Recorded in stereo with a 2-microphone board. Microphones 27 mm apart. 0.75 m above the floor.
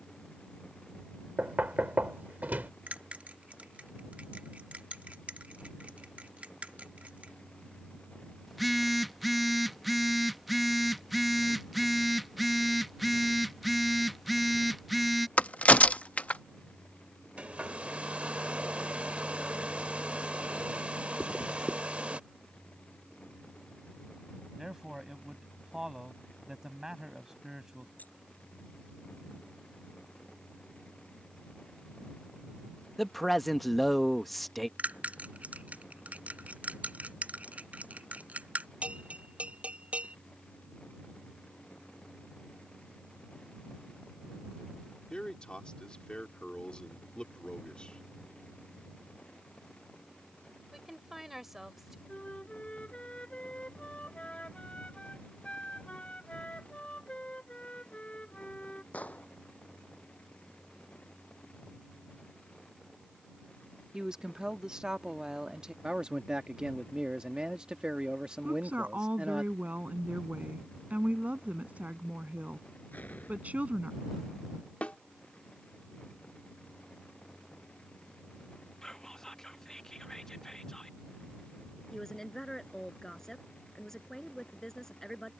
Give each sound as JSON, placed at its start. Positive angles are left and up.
{"t": 1.4, "sound": "knocking", "side_deg": -85}
{"t": 2.9, "sound": "a bell", "side_deg": -55}
{"t": 8.5, "sound": "a phone buzzing", "side_deg": 0}
{"t": 15.4, "sound": "a crack", "side_deg": 55}
{"t": 17.4, "sound": "a hair dryer", "side_deg": -50}
{"t": 21.2, "sound": "a zipper", "side_deg": -30}
{"t": 24.6, "sound": "a man speaking", "side_deg": -20}
{"t": 28.0, "sound": "keys jangling", "side_deg": 85}
{"t": 33.0, "sound": "a man speaking", "side_deg": 5}
{"t": 34.8, "sound": "a bell", "side_deg": -60}
{"t": 38.8, "sound": "a bell", "side_deg": -50}
{"t": 45.1, "sound": "a man speaking", "side_deg": 35}
{"t": 50.7, "sound": "a woman speaking", "side_deg": -10}
{"t": 52.1, "sound": "a flute", "side_deg": 45}
{"t": 58.9, "sound": "an explosion", "side_deg": 60}
{"t": 63.9, "sound": "a woman speaking", "side_deg": -25}
{"t": 65.8, "sound": "a man speaking", "side_deg": -30}
{"t": 68.4, "sound": "a woman speaking", "side_deg": -60}
{"t": 72.9, "sound": "an explosion", "side_deg": 85}
{"t": 74.8, "sound": "a snare drum", "side_deg": 55}
{"t": 78.8, "sound": "whispering", "side_deg": 20}
{"t": 81.9, "sound": "a woman speaking", "side_deg": 15}